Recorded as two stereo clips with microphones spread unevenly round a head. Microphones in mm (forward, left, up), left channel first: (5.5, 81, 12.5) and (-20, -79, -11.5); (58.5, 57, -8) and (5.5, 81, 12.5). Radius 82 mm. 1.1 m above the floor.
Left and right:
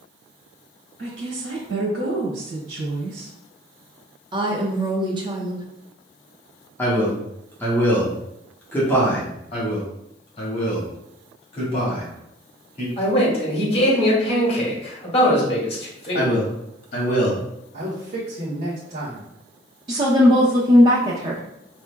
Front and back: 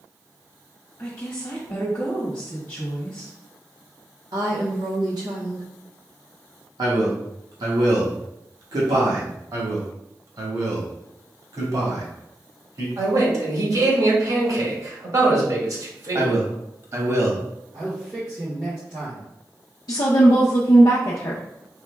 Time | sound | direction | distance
1.0 | a woman speaking | 95° right | 1.9 m
4.3 | a woman speaking | 155° right | 1.0 m
6.8 | a man speaking | 165° left | 1.1 m
9.5 | a man speaking | 140° left | 2 m
13.0 | a man speaking | 135° left | 1.8 m
16.1 | a man speaking | 125° left | 1.4 m
17.7 | a man speaking | 130° right | 1.3 m
19.9 | a woman speaking | 40° right | 0.6 m